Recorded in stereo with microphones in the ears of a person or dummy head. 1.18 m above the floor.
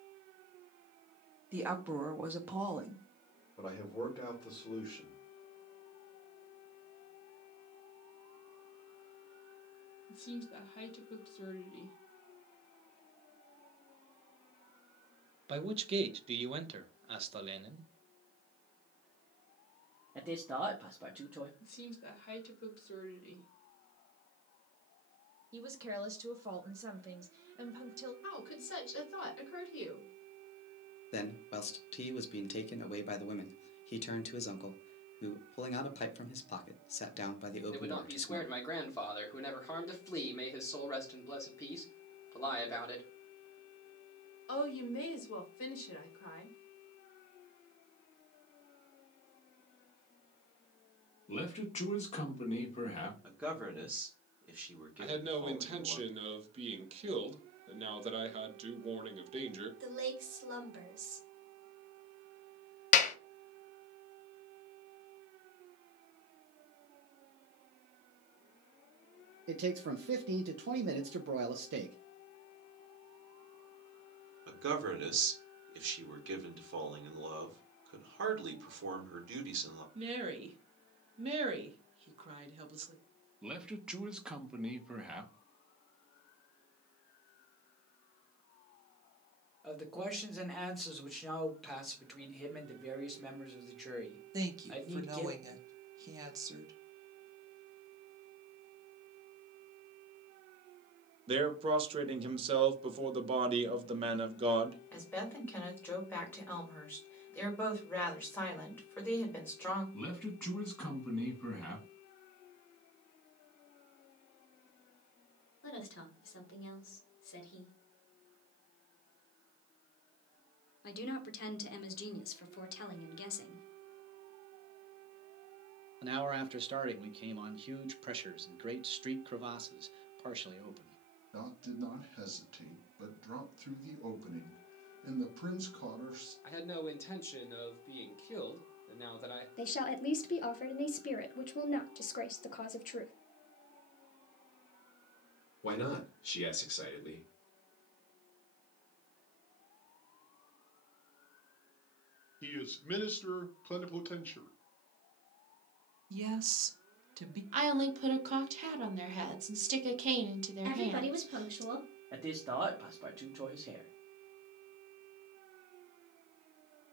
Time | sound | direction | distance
1.5 | a woman speaking | 10° right (ahead or behind) | 0.5 m
3.6 | a man speaking | 15° left (ahead or behind) | 1.3 m
10.1 | a woman speaking | 25° left (ahead or behind) | 0.7 m
15.5 | a man speaking | 30° right (ahead or behind) | 0.6 m
20.1 | a man speaking | 5° right (ahead or behind) | 0.6 m
21.6 | a woman speaking | 50° left (ahead or behind) | 1.2 m
25.5 | a woman speaking | 15° right (ahead or behind) | 0.5 m
28.2 | a woman speaking | 65° left (ahead or behind) | 1.5 m
31.1 | a man speaking | 35° left (ahead or behind) | 0.5 m
37.7 | a man speaking | 20° left (ahead or behind) | 1.1 m
44.5 | a woman speaking | 75° left (ahead or behind) | 1.4 m
51.3 | a man speaking | 40° left (ahead or behind) | 1.0 m
53.2 | a man speaking | 5° right (ahead or behind) | 0.9 m
55.0 | a man speaking | 30° right (ahead or behind) | 0.8 m
59.8 | a woman speaking | 65° right (ahead or behind) | 1.4 m
62.9 | a clap | 45° left (ahead or behind) | 0.5 m
69.5 | a man speaking | 65° right (ahead or behind) | 0.5 m
74.5 | a man speaking | 65° right (ahead or behind) | 1.2 m
80.0 | a woman speaking | 35° right (ahead or behind) | 0.9 m
83.4 | a man speaking | 5° right (ahead or behind) | 0.7 m
89.6 | a man speaking | centre (ahead or behind) | 0.9 m
94.3 | a woman speaking | 20° right (ahead or behind) | 0.6 m
101.3 | a man speaking | 30° right (ahead or behind) | 0.7 m
104.9 | a woman speaking | 10° left (ahead or behind) | 1.3 m
109.9 | a man speaking | 5° left (ahead or behind) | 1.7 m
115.6 | a woman speaking | 70° left (ahead or behind) | 1.3 m
120.8 | a woman speaking | 50° left (ahead or behind) | 0.9 m
126.0 | a man speaking | 30° right (ahead or behind) | 0.6 m
131.3 | a man speaking | 80° right | 1.5 m
136.4 | a man speaking | 15° left (ahead or behind) | 0.5 m
139.6 | a woman speaking | 45° left (ahead or behind) | 0.5 m
145.6 | a man speaking | 70° left (ahead or behind) | 1.0 m
152.4 | a man speaking | 10° left (ahead or behind) | 0.9 m
156.1 | a woman speaking | 75° right (ahead or behind) | 0.7 m
157.5 | a woman speaking | 40° right (ahead or behind) | 0.9 m
160.6 | a woman speaking | 45° right (ahead or behind) | 1.0 m
162.1 | a man speaking | 15° right (ahead or behind) | 0.7 m